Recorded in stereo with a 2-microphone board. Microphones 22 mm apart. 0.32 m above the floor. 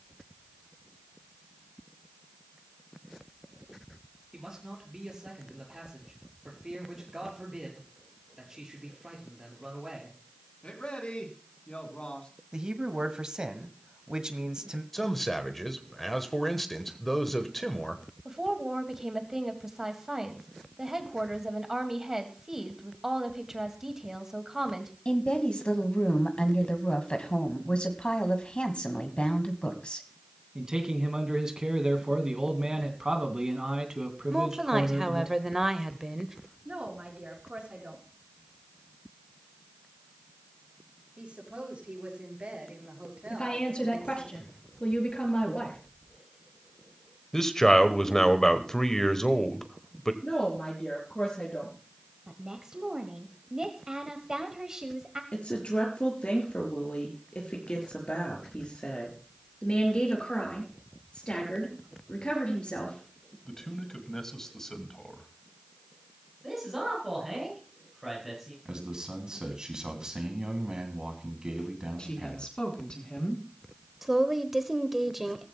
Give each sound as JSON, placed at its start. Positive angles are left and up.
{"t": 4.3, "sound": "a man speaking", "side_deg": -30, "distance_m": 5.5}
{"t": 10.6, "sound": "a man speaking", "side_deg": 70, "distance_m": 3.5}
{"t": 12.5, "sound": "a man speaking", "side_deg": -40, "distance_m": 1.4}
{"t": 14.9, "sound": "a man speaking", "side_deg": 10, "distance_m": 1.3}
{"t": 18.2, "sound": "a woman speaking", "side_deg": -20, "distance_m": 2.0}
{"t": 25.1, "sound": "a woman speaking", "side_deg": 60, "distance_m": 2.0}
{"t": 30.6, "sound": "a man speaking", "side_deg": -35, "distance_m": 2.5}
{"t": 34.3, "sound": "a woman speaking", "side_deg": -20, "distance_m": 1.0}
{"t": 36.6, "sound": "a woman speaking", "side_deg": -70, "distance_m": 4.0}
{"t": 41.2, "sound": "a woman speaking", "side_deg": -75, "distance_m": 6.5}
{"t": 43.3, "sound": "a woman speaking", "side_deg": 60, "distance_m": 4.5}
{"t": 47.3, "sound": "a man speaking", "side_deg": 25, "distance_m": 1.2}
{"t": 50.2, "sound": "a woman speaking", "side_deg": 60, "distance_m": 4.5}
{"t": 52.3, "sound": "a woman speaking", "side_deg": -35, "distance_m": 1.3}
{"t": 55.3, "sound": "a woman speaking", "side_deg": 75, "distance_m": 5.0}
{"t": 59.6, "sound": "a woman speaking", "side_deg": 60, "distance_m": 5.5}
{"t": 63.5, "sound": "a man speaking", "side_deg": 25, "distance_m": 2.0}
{"t": 66.4, "sound": "a man speaking", "side_deg": -5, "distance_m": 9.5}
{"t": 68.7, "sound": "a man speaking", "side_deg": -40, "distance_m": 2.5}
{"t": 72.0, "sound": "a woman speaking", "side_deg": 55, "distance_m": 3.5}
{"t": 74.0, "sound": "a woman speaking", "side_deg": -10, "distance_m": 1.0}